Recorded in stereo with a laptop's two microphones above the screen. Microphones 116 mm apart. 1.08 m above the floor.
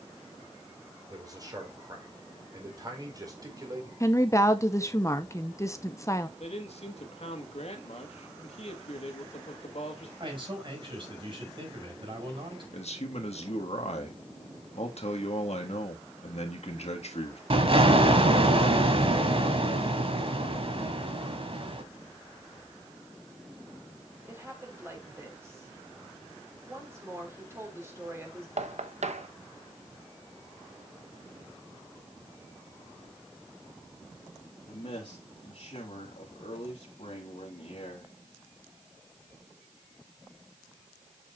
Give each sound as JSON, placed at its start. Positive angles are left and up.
{"t": 1.1, "sound": "a man speaking", "side_deg": -35, "distance_m": 4.5}
{"t": 4.0, "sound": "a woman speaking", "side_deg": 25, "distance_m": 0.6}
{"t": 6.4, "sound": "a man speaking", "side_deg": 65, "distance_m": 2.0}
{"t": 10.2, "sound": "a man speaking", "side_deg": -45, "distance_m": 5.0}
{"t": 12.7, "sound": "a man speaking", "side_deg": 65, "distance_m": 1.5}
{"t": 17.5, "sound": "an explosion", "side_deg": -55, "distance_m": 1.4}
{"t": 24.3, "sound": "a woman speaking", "side_deg": -20, "distance_m": 4.0}
{"t": 28.6, "sound": "knocking", "side_deg": -75, "distance_m": 0.9}
{"t": 34.7, "sound": "a man speaking", "side_deg": 60, "distance_m": 2.5}